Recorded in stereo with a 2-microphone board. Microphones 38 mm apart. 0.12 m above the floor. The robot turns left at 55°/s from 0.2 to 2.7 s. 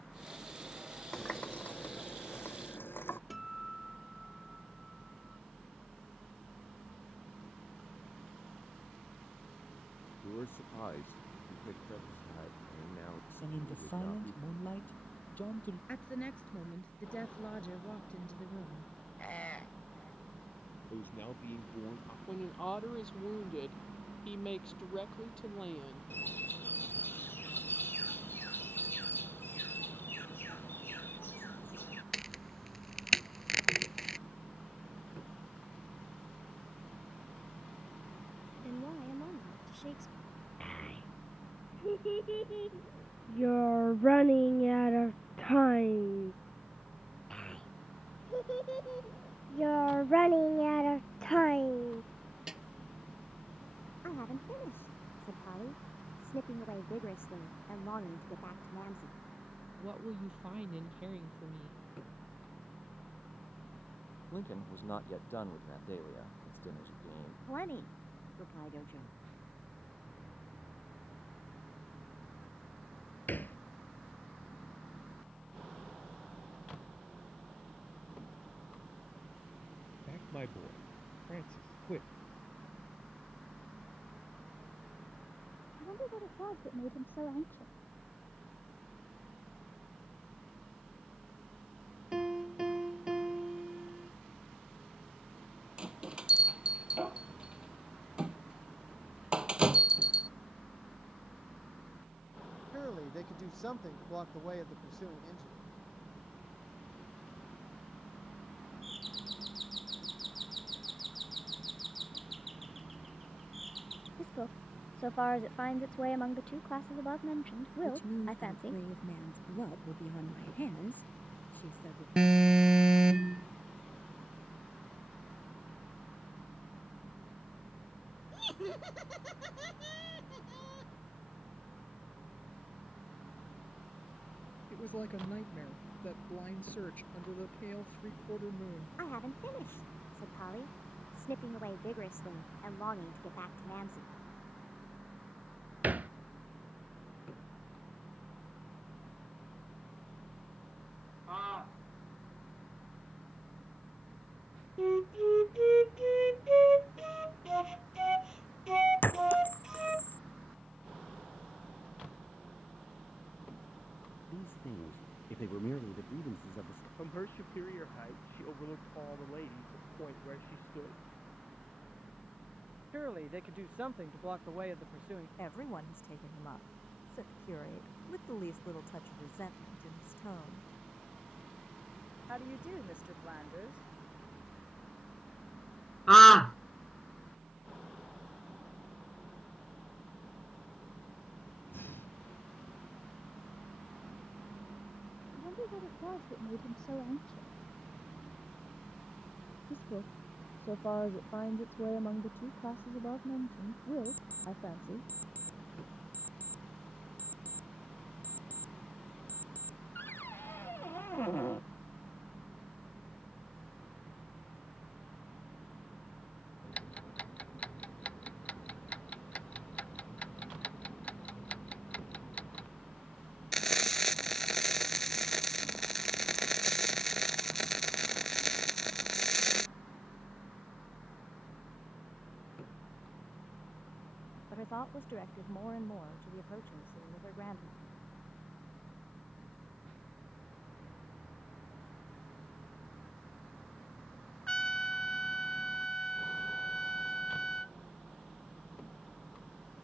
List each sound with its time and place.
1.1 s a running tap: 160° left; by 3.2 s 75° left
3.3 s a guitar: 5° right (ahead or behind)
10.2 s a man speaking: 70° left (ahead or behind)
13.4 s a man speaking: 50° left (ahead or behind)
15.9 s a woman speaking: 30° left (ahead or behind)
19.2 s a squeak: 35° left (ahead or behind)
20.9 s a man speaking: 60° left (ahead or behind)
22.3 s a woman speaking: 25° left (ahead or behind)
26.1 s a bird: 75° left (ahead or behind)
32.1 s a crack: 5° left (ahead or behind)
38.6 s a woman speaking: centre (ahead or behind)
40.6 s a child speaking: 20° left (ahead or behind)
47.3 s a child speaking: 25° left (ahead or behind)
52.5 s a snare drum: 15° right (ahead or behind)
54.0 s a woman speaking: 75° left (ahead or behind)
59.8 s a woman speaking: 30° right (ahead or behind)
64.3 s a man speaking: 70° left (ahead or behind)
67.5 s a woman speaking: 65° left (ahead or behind)
73.3 s a thud: 60° left (ahead or behind)
80.1 s a man speaking: 25° left (ahead or behind)
85.8 s a woman speaking: 65° left (ahead or behind)
92.1 s a piano: 20° right (ahead or behind)
95.8 s a bell: 30° right (ahead or behind)
102.7 s a man speaking: 5° left (ahead or behind)
108.8 s a doorbell: centre (ahead or behind)
114.2 s a woman speaking: 30° left (ahead or behind)
117.8 s a woman speaking: 55° left (ahead or behind)
122.2 s an alarm: 20° right (ahead or behind)
128.3 s laughter: 5° left (ahead or behind)
134.7 s a woman speaking: 45° left (ahead or behind)
139.0 s a woman speaking: 80° left
145.8 s a thud: 50° right (ahead or behind)
151.3 s a scream: 25° right (ahead or behind)
154.8 s a flute: 20° right (ahead or behind)
159.0 s a clink: 55° left (ahead or behind)
164.3 s a man speaking: 75° left (ahead or behind)
167.0 s a man speaking: 85° left
172.9 s a man speaking: 35° right (ahead or behind)
175.4 s a woman speaking: 75° left (ahead or behind)
182.3 s a woman speaking: 35° right (ahead or behind)
186.1 s a scream: 15° left (ahead or behind)
191.7 s breathing: 75° left (ahead or behind)
195.3 s a woman speaking: 20° left (ahead or behind)
199.7 s a woman speaking: 65° left (ahead or behind)
204.1 s an alarm clock: 45° left (ahead or behind)
209.9 s a cupboard door: 75° left (ahead or behind)
216.6 s ticking: 40° left (ahead or behind)
223.5 s frying: 15° left (ahead or behind)
234.5 s a woman speaking: 70° left (ahead or behind)
244.5 s a trumpet: 25° left (ahead or behind)